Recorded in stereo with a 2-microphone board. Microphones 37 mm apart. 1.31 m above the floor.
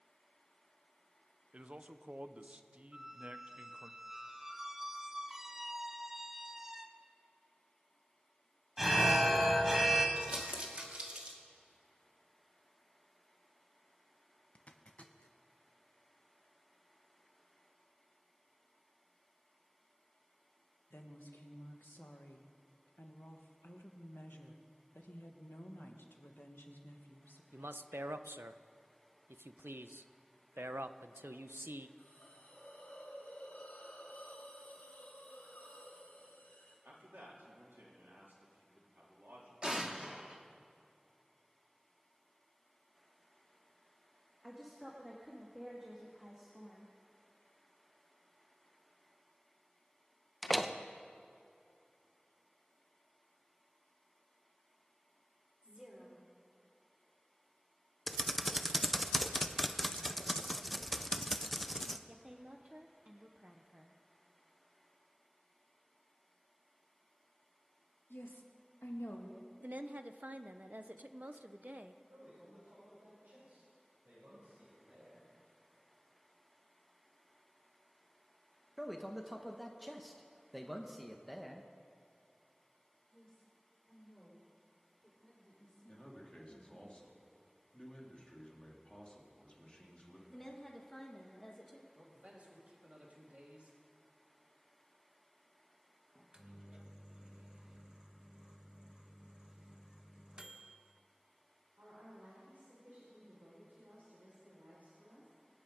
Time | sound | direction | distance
1.5 | a man speaking | 35° right (ahead or behind) | 0.8 m
2.9 | a squeak | 15° right (ahead or behind) | 0.8 m
8.8 | an alarm | 10° right (ahead or behind) | 2 m
10.2 | crumpling | 35° right (ahead or behind) | 2.5 m
14.6 | a zipper | 35° left (ahead or behind) | 0.8 m
20.9 | a woman speaking | 70° left (ahead or behind) | 1.4 m
27.5 | a man speaking | 80° right | 0.6 m
32.0 | a hiss | 50° left (ahead or behind) | 6.5 m
36.9 | a man speaking | 70° right (ahead or behind) | 3.5 m
39.6 | an explosion | 25° right (ahead or behind) | 1.2 m
44.4 | a woman speaking | 15° right (ahead or behind) | 1.7 m
50.4 | a door slam | centre (ahead or behind) | 0.7 m
55.6 | a woman speaking | 25° right (ahead or behind) | 3 m
58.1 | typing on a keyboard | 10° left (ahead or behind) | 0.6 m
62.1 | a woman speaking | 35° right (ahead or behind) | 0.8 m
68.1 | a woman speaking | 80° left | 2 m
69.6 | a woman speaking | 45° right (ahead or behind) | 0.7 m
72.1 | a man speaking | 65° right (ahead or behind) | 7 m
78.8 | a man speaking | centre (ahead or behind) | 0.9 m
83.1 | a woman speaking | 25° left (ahead or behind) | 5.5 m
85.9 | a man speaking | 30° left (ahead or behind) | 2.5 m
90.3 | a woman speaking | 15° left (ahead or behind) | 1.3 m
92.0 | a man speaking | 40° right (ahead or behind) | 2.5 m
96.2 | a microwave | 25° right (ahead or behind) | 1.1 m
101.8 | a woman speaking | 80° right | 4 m